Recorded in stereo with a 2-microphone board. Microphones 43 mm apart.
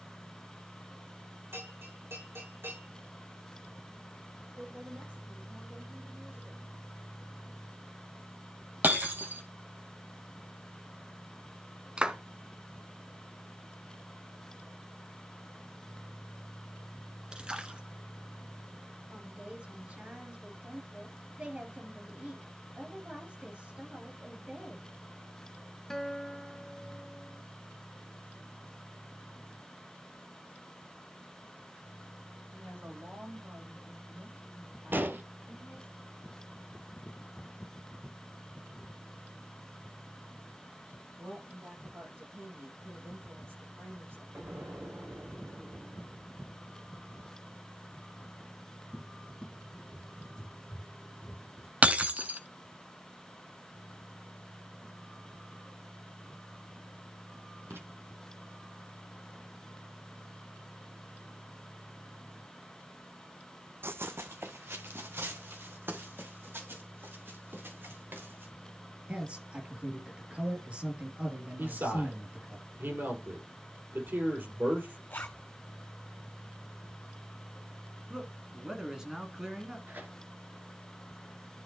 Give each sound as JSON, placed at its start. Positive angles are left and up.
{"t": 1.5, "sound": "a bell", "side_deg": -75, "distance_m": 7.5}
{"t": 4.6, "sound": "a woman speaking", "side_deg": -65, "distance_m": 4.0}
{"t": 8.8, "sound": "breaking glass", "side_deg": -50, "distance_m": 2.0}
{"t": 12.0, "sound": "a clap", "side_deg": -20, "distance_m": 0.9}
{"t": 17.3, "sound": "a splash", "side_deg": -25, "distance_m": 1.4}
{"t": 19.1, "sound": "a woman speaking", "side_deg": -30, "distance_m": 3.0}
{"t": 25.9, "sound": "a guitar", "side_deg": 10, "distance_m": 0.9}
{"t": 32.5, "sound": "a woman speaking", "side_deg": -80, "distance_m": 7.0}
{"t": 34.9, "sound": "an explosion", "side_deg": -60, "distance_m": 0.6}
{"t": 41.2, "sound": "a woman speaking", "side_deg": -70, "distance_m": 3.5}
{"t": 44.4, "sound": "an explosion", "side_deg": -85, "distance_m": 6.0}
{"t": 48.9, "sound": "a cupboard door", "side_deg": 15, "distance_m": 1.9}
{"t": 51.8, "sound": "breaking glass", "side_deg": -35, "distance_m": 0.7}
{"t": 57.7, "sound": "writing", "side_deg": -80, "distance_m": 1.1}
{"t": 63.8, "sound": "running footsteps", "side_deg": -75, "distance_m": 0.5}
{"t": 69.1, "sound": "a man speaking", "side_deg": -30, "distance_m": 3.0}
{"t": 71.6, "sound": "a man speaking", "side_deg": -55, "distance_m": 4.5}
{"t": 75.1, "sound": "a zipper", "side_deg": 55, "distance_m": 2.5}
{"t": 78.1, "sound": "a man speaking", "side_deg": -15, "distance_m": 1.9}
{"t": 79.9, "sound": "tearing paper", "side_deg": -50, "distance_m": 2.5}